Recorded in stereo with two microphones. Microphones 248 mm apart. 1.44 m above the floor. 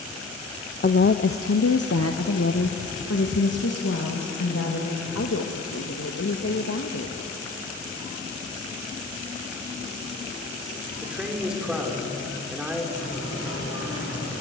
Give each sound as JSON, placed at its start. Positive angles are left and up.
{"t": 0.8, "sound": "a woman speaking", "side_deg": 40, "distance_m": 0.6}
{"t": 5.2, "sound": "a woman speaking", "side_deg": 80, "distance_m": 1.5}
{"t": 11.0, "sound": "a man speaking", "side_deg": -5, "distance_m": 4.0}
{"t": 12.9, "sound": "knocking", "side_deg": 80, "distance_m": 5.0}